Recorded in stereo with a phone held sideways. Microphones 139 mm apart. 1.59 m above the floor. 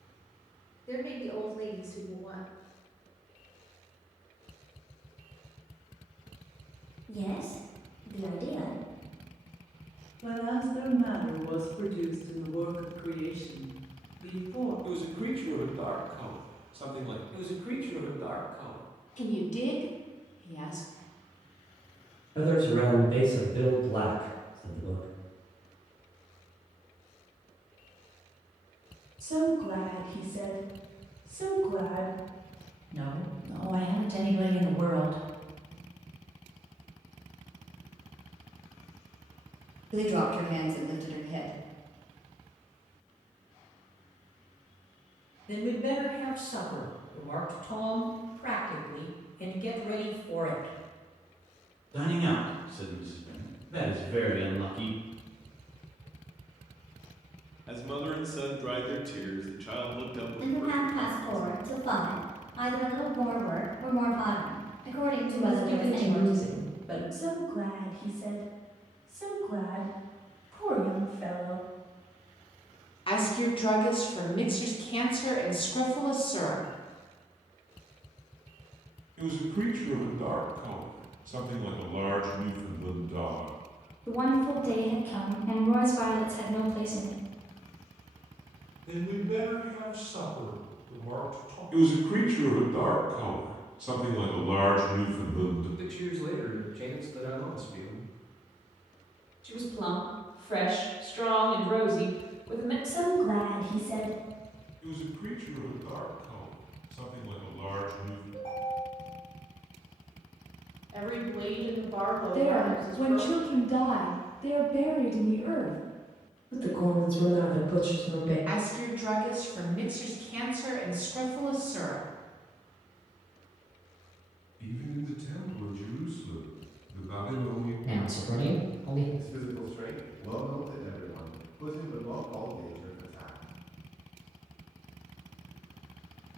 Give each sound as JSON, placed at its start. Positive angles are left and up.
{"t": 0.9, "sound": "a woman speaking", "side_deg": 20, "distance_m": 0.7}
{"t": 7.1, "sound": "a woman speaking", "side_deg": 15, "distance_m": 0.7}
{"t": 10.2, "sound": "a woman speaking", "side_deg": 55, "distance_m": 1.0}
{"t": 14.8, "sound": "a man speaking", "side_deg": -45, "distance_m": 0.6}
{"t": 17.3, "sound": "a man speaking", "side_deg": -10, "distance_m": 0.7}
{"t": 19.2, "sound": "a woman speaking", "side_deg": 60, "distance_m": 0.5}
{"t": 22.4, "sound": "a man speaking", "side_deg": 35, "distance_m": 1.1}
{"t": 29.2, "sound": "a woman speaking", "side_deg": -75, "distance_m": 0.8}
{"t": 32.9, "sound": "a woman speaking", "side_deg": -15, "distance_m": 0.7}
{"t": 39.9, "sound": "a woman speaking", "side_deg": -60, "distance_m": 0.7}
{"t": 45.5, "sound": "a man speaking", "side_deg": 75, "distance_m": 0.9}
{"t": 51.9, "sound": "a man speaking", "side_deg": 10, "distance_m": 1.3}
{"t": 57.7, "sound": "a man speaking", "side_deg": 0, "distance_m": 0.5}
{"t": 60.4, "sound": "a woman speaking", "side_deg": 40, "distance_m": 1.1}
{"t": 65.4, "sound": "a woman speaking", "side_deg": -5, "distance_m": 1.2}
{"t": 67.1, "sound": "a woman speaking", "side_deg": 0, "distance_m": 1.4}
{"t": 73.1, "sound": "a woman speaking", "side_deg": 40, "distance_m": 0.5}
{"t": 79.2, "sound": "a man speaking", "side_deg": -80, "distance_m": 0.6}
{"t": 84.1, "sound": "a woman speaking", "side_deg": 15, "distance_m": 0.9}
{"t": 88.9, "sound": "a man speaking", "side_deg": -45, "distance_m": 0.9}
{"t": 91.7, "sound": "a man speaking", "side_deg": -5, "distance_m": 1.4}
{"t": 95.8, "sound": "a man speaking", "side_deg": 5, "distance_m": 0.8}
{"t": 99.4, "sound": "a woman speaking", "side_deg": 30, "distance_m": 0.8}
{"t": 102.8, "sound": "a woman speaking", "side_deg": 10, "distance_m": 1.7}
{"t": 104.8, "sound": "a man speaking", "side_deg": 20, "distance_m": 1.6}
{"t": 108.3, "sound": "a ringtone", "side_deg": 45, "distance_m": 1.2}
{"t": 110.9, "sound": "a woman speaking", "side_deg": -35, "distance_m": 0.8}
{"t": 112.3, "sound": "a woman speaking", "side_deg": 50, "distance_m": 0.6}
{"t": 116.5, "sound": "a woman speaking", "side_deg": 40, "distance_m": 1.4}
{"t": 118.5, "sound": "a woman speaking", "side_deg": -10, "distance_m": 0.7}
{"t": 124.6, "sound": "a man speaking", "side_deg": 5, "distance_m": 1.7}
{"t": 127.8, "sound": "a man speaking", "side_deg": 25, "distance_m": 1.4}
{"t": 129.2, "sound": "a man speaking", "side_deg": 30, "distance_m": 1.4}